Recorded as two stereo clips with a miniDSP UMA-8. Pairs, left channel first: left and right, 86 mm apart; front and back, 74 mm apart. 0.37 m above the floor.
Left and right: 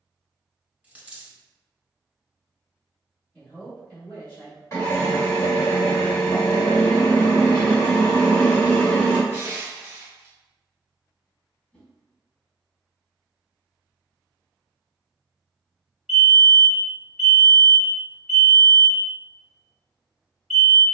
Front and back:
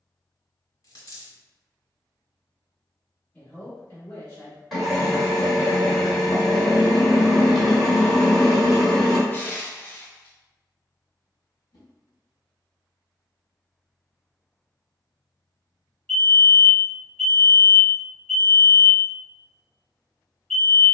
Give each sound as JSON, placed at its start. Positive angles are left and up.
{"t": 0.8, "sound": "a dropped coin", "azimuth_deg": -20, "distance_m": 0.8}
{"t": 3.3, "sound": "a man speaking", "azimuth_deg": 25, "distance_m": 1.6}
{"t": 4.7, "sound": "a drill", "azimuth_deg": 85, "distance_m": 1.3}
{"t": 9.3, "sound": "crushing", "azimuth_deg": -50, "distance_m": 0.6}
{"t": 11.7, "sound": "a whoosh", "azimuth_deg": 15, "distance_m": 1.0}
{"t": 16.1, "sound": "a fire alarm", "azimuth_deg": -15, "distance_m": 2.0}